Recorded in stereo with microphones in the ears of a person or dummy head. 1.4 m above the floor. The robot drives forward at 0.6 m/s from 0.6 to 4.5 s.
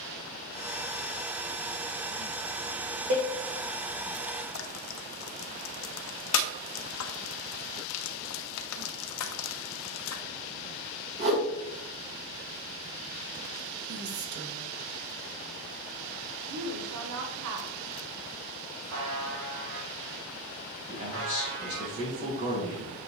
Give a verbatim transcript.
Alex is the faithful guardian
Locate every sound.
3.1 s a door slam: 30° right (ahead or behind), 1.3 m
4.5 s frying: 85° left, 1.0 m
11.2 s a whoosh: 60° right (ahead or behind), 3 m
13.9 s a woman speaking: 65° right (ahead or behind), 1.6 m
16.5 s a woman speaking: 75° right (ahead or behind), 1.3 m
18.9 s a buzzer: 60° right (ahead or behind), 2 m
20.9 s a man speaking: 25° right (ahead or behind), 2.5 m